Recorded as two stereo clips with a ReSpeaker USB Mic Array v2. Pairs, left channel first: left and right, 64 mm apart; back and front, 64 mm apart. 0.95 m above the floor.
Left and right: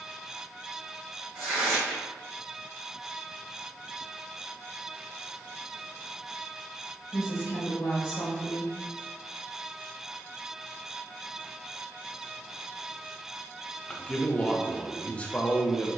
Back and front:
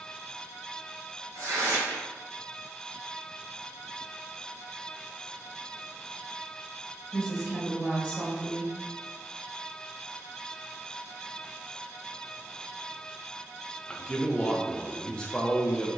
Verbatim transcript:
Giving water, he's following the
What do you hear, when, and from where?
1.4 s tearing paper: 20° right, 1.5 m
7.1 s a woman speaking: 105° left, 1.2 m
13.9 s a man speaking: 130° left, 0.5 m